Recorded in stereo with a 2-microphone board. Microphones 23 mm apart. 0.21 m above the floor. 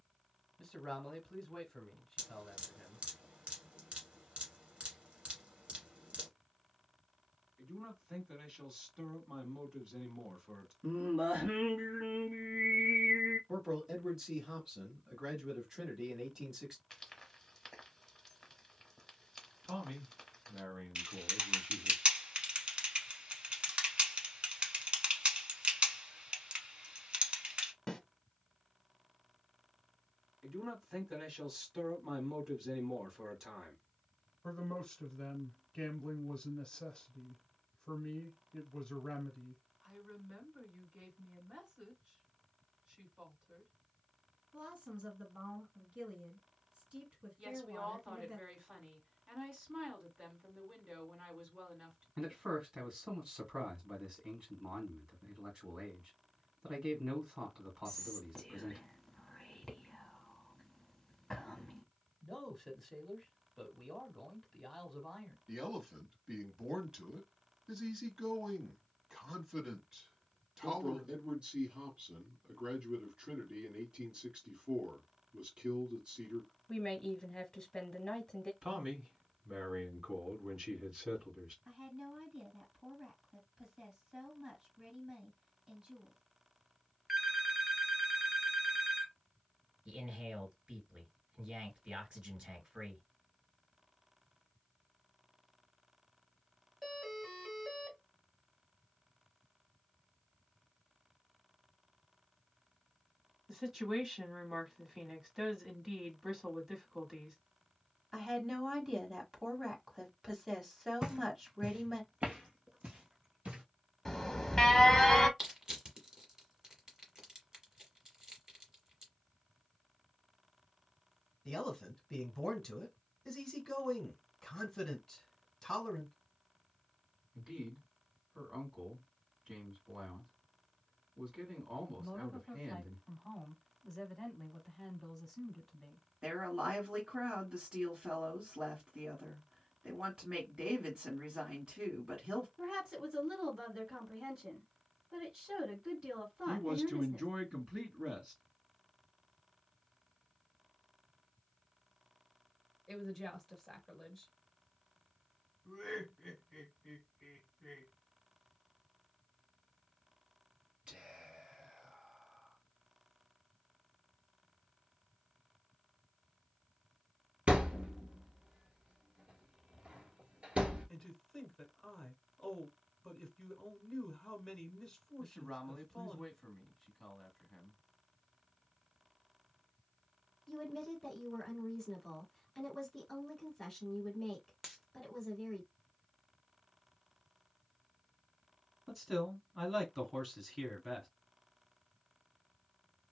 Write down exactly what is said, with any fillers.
Mister Romilly, please wait for me, she called after him. I do not think that I shall stir up my motives any more for it. Corporal Edward C. Hobson, a graduate of Trinity in eighteen sixty. Tommy, Marion called when she was... I do not think that I shall stir up my motives any more for a time. For the most of them, gambling was a necessity. For me, it was a remedy. I remember you gave me a message, she faltered. Blossoms of the balm of Gilead, steeped with yes, we all thought it very funny, and I smiled at them from the window when I was well enough to... And at first I was so much surprised by this ancient monument of intellectual age that I gave no thought to the possibilities it presented. Radio coming. No, said the sailors, but we are going to the Isles of Iron. The elephant, being born to it, is easygoing, confident, tolerant. Edward C. Hobson, a graduate of Trinity in eighteen sixty-four, was killed at Cedar. We may even have to spend the night in the... Tommy, Marion called when she had settled her. I had no idea that poor Ratcliffe possessed so much ready money and jewels. He inhaled deeply and yanked the oxygen tank free. The situation, remarked the Phoenix, does indeed bristle with difficulties. I had no idea that poor Ratcliffe possessed so much ready money. The elephant, being born to it, is easygoing, confident, tolerant. Indeed, her uncle, James Blount, was getting almost out of hand. And from home was evidently what the handbills assumed it to be. They're a lively crowd, the Steele fellows, laughed the other. They want to make Davidson resign too, but he'll... Perhaps it was a little above their comprehension, but it showed a good deal of thought. He was to enjoy complete rest. It was a joust of sacrilege. And to think that I, oh, but if you all knew how many misfortunes... Mister Romilly, please wait for me, she called after him. You admitted that you were unreasonable, and it was the only concession you would make, but it was a very... But still, I like the horses here best.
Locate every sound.
0.6 s a man speaking: 25° left (ahead or behind), 1.1 m
2.2 s dripping: 60° right (ahead or behind), 1.4 m
7.6 s a man speaking: 35° right (ahead or behind), 1.4 m
10.8 s singing: 65° right (ahead or behind), 1.8 m
13.5 s a man speaking: 20° right (ahead or behind), 1.1 m
16.9 s frying: 20° left (ahead or behind), 1.1 m
19.6 s a man speaking: 45° right (ahead or behind), 1.6 m
20.9 s typing on a keyboard: 50° right (ahead or behind), 0.8 m
27.9 s a snare drum: 25° left (ahead or behind), 1.1 m
30.4 s a man speaking: 25° right (ahead or behind), 1.7 m
34.4 s a man speaking: 20° left (ahead or behind), 1.1 m
39.8 s a woman speaking: 50° right (ahead or behind), 2.5 m
44.5 s a woman speaking: 60° right (ahead or behind), 2.5 m
47.4 s a woman speaking: 50° right (ahead or behind), 2 m
52.2 s a man speaking: 35° right (ahead or behind), 1.8 m
57.9 s whispering: 25° left (ahead or behind), 1.2 m
62.2 s a man speaking: centre (ahead or behind), 1.0 m
65.5 s a man speaking: 25° right (ahead or behind), 1.0 m
70.6 s a man speaking: 40° right (ahead or behind), 1.4 m
76.7 s a woman speaking: 30° left (ahead or behind), 1.2 m
78.6 s a man speaking: 25° right (ahead or behind), 2 m
81.7 s a woman speaking: 35° right (ahead or behind), 2.5 m
87.1 s a phone ringing: 10° right (ahead or behind), 1.0 m
89.8 s a man speaking: 55° right (ahead or behind), 2.5 m
96.8 s a doorbell: 10° right (ahead or behind), 1.8 m
103.5 s a woman speaking: 25° right (ahead or behind), 1.3 m
108.1 s a woman speaking: 15° right (ahead or behind), 1.3 m
111.0 s footsteps: 35° right (ahead or behind), 0.5 m; by 113.7 s 80° right, 1.6 m
114.0 s an alarm: 15° left (ahead or behind), 1.0 m
115.4 s crushing: 30° right (ahead or behind), 1.3 m
121.5 s a man speaking: 25° left (ahead or behind), 1.3 m
127.3 s a man speaking: 40° right (ahead or behind), 2.0 m
132.0 s a woman speaking: 10° left (ahead or behind), 1.1 m
136.2 s a woman speaking: 45° right (ahead or behind), 1.4 m
142.6 s a woman speaking: 40° right (ahead or behind), 1.8 m
146.5 s a man speaking: 55° right (ahead or behind), 2.5 m
152.9 s a woman speaking: 10° left (ahead or behind), 1.0 m
155.7 s laughter: 10° right (ahead or behind), 1.5 m
160.9 s whispering: 45° right (ahead or behind), 2 m
167.5 s a thud: 75° right (ahead or behind), 1.2 m
170.9 s a man speaking: 20° left (ahead or behind), 1.0 m
175.2 s a man speaking: 15° left (ahead or behind), 1.1 m
180.5 s a woman speaking: 20° left (ahead or behind), 1.3 m
184.6 s a dropped coin: 20° right (ahead or behind), 0.8 m
188.9 s a man speaking: 5° right (ahead or behind), 1.4 m